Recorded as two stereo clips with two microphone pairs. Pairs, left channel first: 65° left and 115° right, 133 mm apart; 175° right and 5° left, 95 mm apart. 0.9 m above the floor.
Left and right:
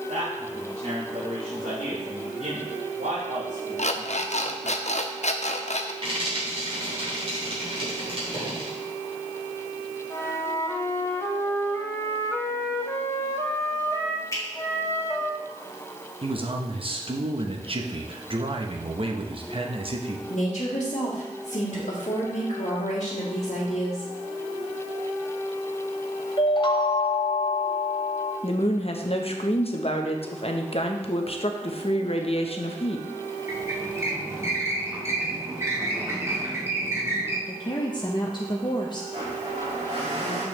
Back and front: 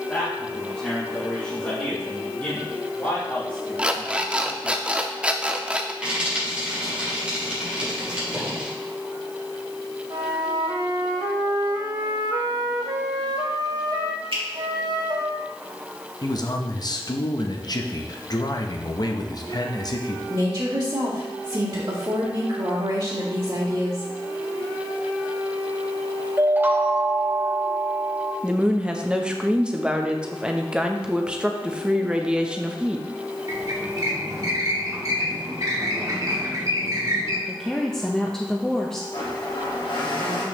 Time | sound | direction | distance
0.1 | a man speaking | 95° right | 1.7 m
3.8 | an alarm clock | 80° left | 0.6 m
6.0 | frying | 75° right | 3.5 m
10.1 | a flute | straight ahead | 1.0 m
14.3 | a finger snap | straight ahead | 2.5 m
16.2 | a man speaking | 145° right | 0.9 m
20.3 | a woman speaking | 40° left | 1.9 m
26.4 | a chime | 55° left | 0.7 m
28.4 | a woman speaking | 80° left | 0.8 m
33.5 | a squeak | 45° right | 1.7 m
37.5 | a woman speaking | 100° left | 0.7 m
39.1 | a blender | 150° right | 2.5 m